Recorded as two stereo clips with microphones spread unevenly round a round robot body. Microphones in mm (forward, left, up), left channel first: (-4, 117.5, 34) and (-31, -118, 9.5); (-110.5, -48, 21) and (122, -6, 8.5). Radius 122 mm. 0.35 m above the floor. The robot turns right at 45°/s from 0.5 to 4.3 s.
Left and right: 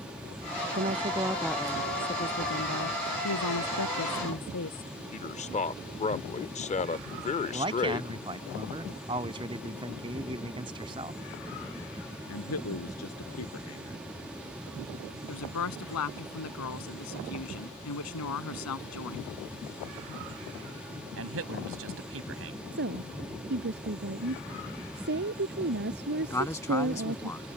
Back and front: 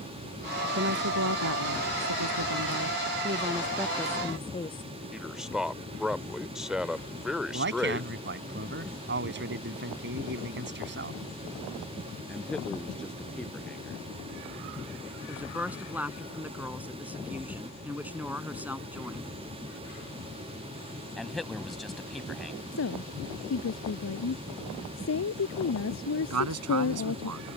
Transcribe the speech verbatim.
Then I forget about it, said Mister Dunbar. He was almost breathless in his face. Peter stopped abruptly and sat up very well, straight. I can't, replied Clover, always ready to defend Katie even against herself. And Hitler was just a paper hanger. There was a burst of laughter from the girls at this effusion, in which Nora herself joined. And Hitler was just a paper hanger. So, he briskly brightened. Saying between us, we're six four all to...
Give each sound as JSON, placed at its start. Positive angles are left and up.
{"t": 0.7, "sound": "a woman speaking", "azimuth_deg": -45}
{"t": 5.1, "sound": "a man speaking", "azimuth_deg": 90}
{"t": 7.5, "sound": "a man speaking", "azimuth_deg": -30}
{"t": 12.3, "sound": "a man speaking", "azimuth_deg": 105}
{"t": 15.3, "sound": "a woman speaking", "azimuth_deg": 95}
{"t": 21.2, "sound": "a man speaking", "azimuth_deg": -80}
{"t": 22.7, "sound": "a woman speaking", "azimuth_deg": -140}
{"t": 26.3, "sound": "a man speaking", "azimuth_deg": 5}